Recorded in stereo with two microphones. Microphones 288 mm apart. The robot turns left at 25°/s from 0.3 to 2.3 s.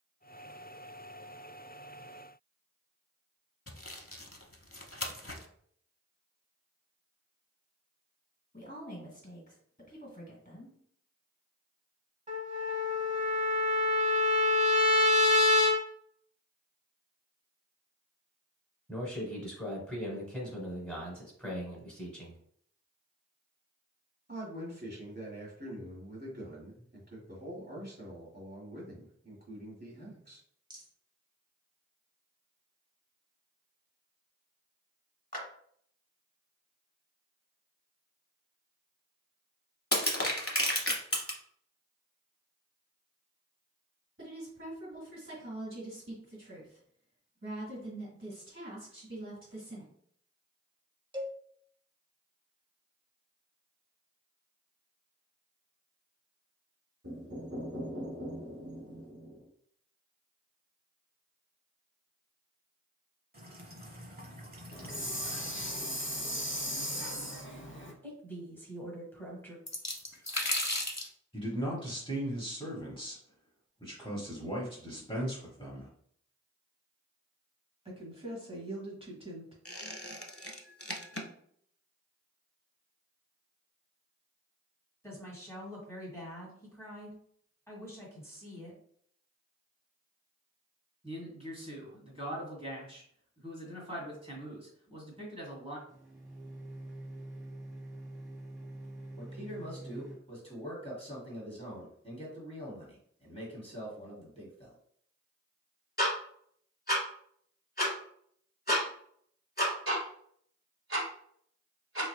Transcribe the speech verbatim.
We all make mistakes, but people forget them. Nor should he describe Priam, the kinsman of the gods, as praying and beseeching. Todd went fishing that afternoon with a gun and took the whole arsenal along with him, including the axe. But it is preferable for psychology to speak the truth, rather than that this task should be left to the Senate. Take these, he ordered peremptorily. He did not disdain his servants, which caused his wife to dispense with them. I confess I yielded to temptation. Does my shell look very bad? He cried. I wish I could see it. Nin-Girsu, the god of Lagash, who was identified with Tammuz, was depicted as a lion. What Peter must do was to work up something of his own and get the real money and make himself one of the big fellas.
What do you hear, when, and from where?
3.7 s sawing: 55° left (ahead or behind), 0.5 m
8.5 s a woman speaking: 35° left (ahead or behind), 2.5 m
12.3 s a trumpet: 25° right (ahead or behind), 1.0 m
18.9 s a man speaking: 5° left (ahead or behind), 1.0 m
24.3 s a man speaking: 35° right (ahead or behind), 1.5 m
30.7 s a rattle: 15° right (ahead or behind), 1.6 m
35.3 s a clap: 30° left (ahead or behind), 1.1 m
39.9 s crushing: 55° left (ahead or behind), 0.9 m
44.2 s a woman speaking: 45° right (ahead or behind), 1.9 m
51.1 s a cowbell: 15° right (ahead or behind), 0.9 m
57.0 s knocking: 55° right (ahead or behind), 1.6 m
63.3 s dripping: 35° right (ahead or behind), 0.9 m
64.7 s a hiss: 45° left (ahead or behind), 0.8 m
68.0 s a woman speaking: 5° left (ahead or behind), 1.2 m
69.7 s a splash: 70° left (ahead or behind), 0.6 m
71.3 s a man speaking: 20° left (ahead or behind), 0.9 m
77.8 s a woman speaking: 20° right (ahead or behind), 1.3 m
79.7 s a squeak: 55° left (ahead or behind), 0.7 m
85.0 s a woman speaking: 10° left (ahead or behind), 1.9 m
91.0 s a man speaking: 20° right (ahead or behind), 2 m
95.9 s a microwave: centre (ahead or behind), 1.5 m
99.2 s a man speaking: 20° left (ahead or behind), 1.9 m
106.0 s ticking: 35° left (ahead or behind), 1.3 m
109.9 s ticking: 50° right (ahead or behind), 1.6 m